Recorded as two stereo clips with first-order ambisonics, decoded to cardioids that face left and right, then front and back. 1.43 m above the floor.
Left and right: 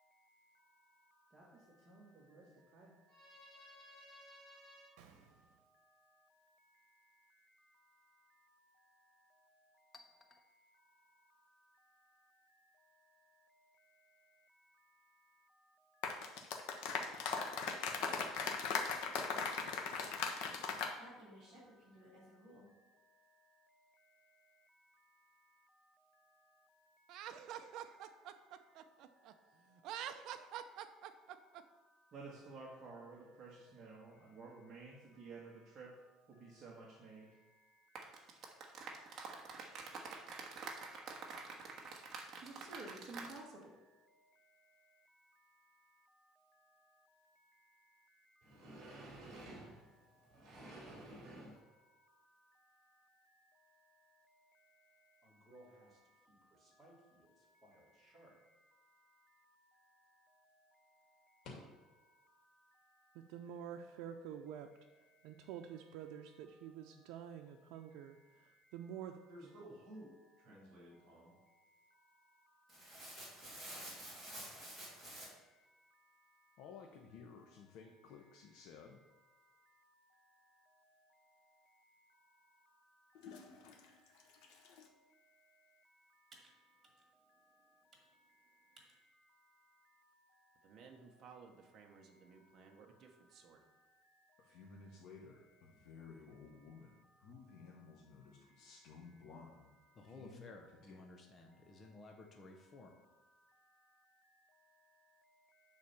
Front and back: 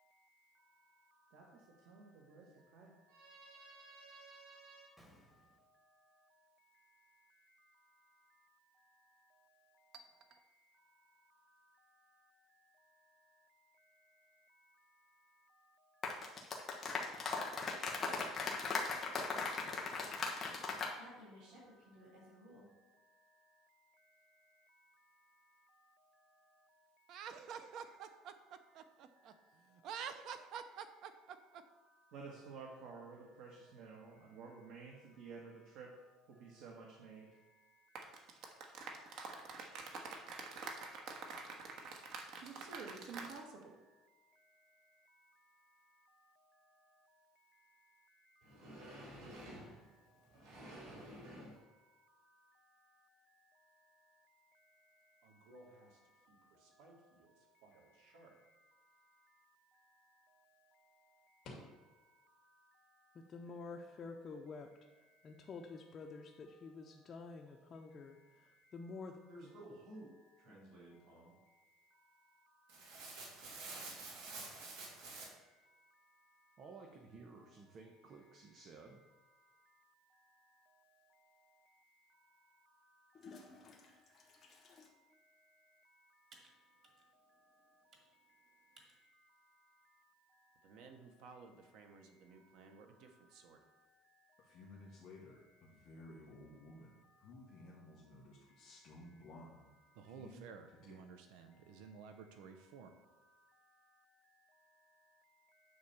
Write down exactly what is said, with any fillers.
That was the tone of the words that cried. Not even a shepherd can do it as a rule. Let us fill our car with the precious mineral, and what remains at the end of the trip will be so much made. You too, it's impossible. A girl has to keep her spike heels filed sharp. But the more Ferko wept and told his brothers that he was dying of hunger, the more th- There's little hope, translated Tom. All I can hear are some faint clicks, he said. The men who followed the framers of the new plan were of a different sort. A few minutes later, a very old woman, who the animals noticed was stone blind. The whole affair, you understand, is in laboratory form.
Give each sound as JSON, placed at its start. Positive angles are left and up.
{"t": 1.3, "sound": "a man speaking", "azimuth_deg": -170, "distance_m": 2.0}
{"t": 3.1, "sound": "a violin", "azimuth_deg": -175, "distance_m": 3.5}
{"t": 5.0, "sound": "an explosion", "azimuth_deg": -95, "distance_m": 1.0}
{"t": 9.9, "sound": "a clink", "azimuth_deg": 160, "distance_m": 0.6}
{"t": 16.0, "sound": "a clap", "azimuth_deg": 70, "distance_m": 1.2}
{"t": 21.0, "sound": "a woman speaking", "azimuth_deg": -140, "distance_m": 4.5}
{"t": 27.1, "sound": "laughter", "azimuth_deg": -135, "distance_m": 0.7}
{"t": 32.1, "sound": "a man speaking", "azimuth_deg": -150, "distance_m": 1.5}
{"t": 38.0, "sound": "a clap", "azimuth_deg": -145, "distance_m": 1.2}
{"t": 42.4, "sound": "a woman speaking", "azimuth_deg": -160, "distance_m": 1.9}
{"t": 48.4, "sound": "a sliding door", "azimuth_deg": -145, "distance_m": 3.5}
{"t": 55.2, "sound": "a man speaking", "azimuth_deg": 180, "distance_m": 2.5}
{"t": 61.5, "sound": "a rattle", "azimuth_deg": 50, "distance_m": 2.5}
{"t": 63.1, "sound": "a woman speaking", "azimuth_deg": -65, "distance_m": 0.6}
{"t": 69.3, "sound": "a man speaking", "azimuth_deg": -140, "distance_m": 4.0}
{"t": 72.7, "sound": "tearing paper", "azimuth_deg": 180, "distance_m": 3.0}
{"t": 76.6, "sound": "a man speaking", "azimuth_deg": 125, "distance_m": 0.9}
{"t": 83.2, "sound": "a toilet flushing", "azimuth_deg": 65, "distance_m": 1.3}
{"t": 86.3, "sound": "typing on a keyboard", "azimuth_deg": -145, "distance_m": 1.5}
{"t": 90.5, "sound": "a man speaking", "azimuth_deg": -145, "distance_m": 1.2}
{"t": 94.4, "sound": "a man speaking", "azimuth_deg": 55, "distance_m": 1.5}
{"t": 100.0, "sound": "a man speaking", "azimuth_deg": 160, "distance_m": 0.8}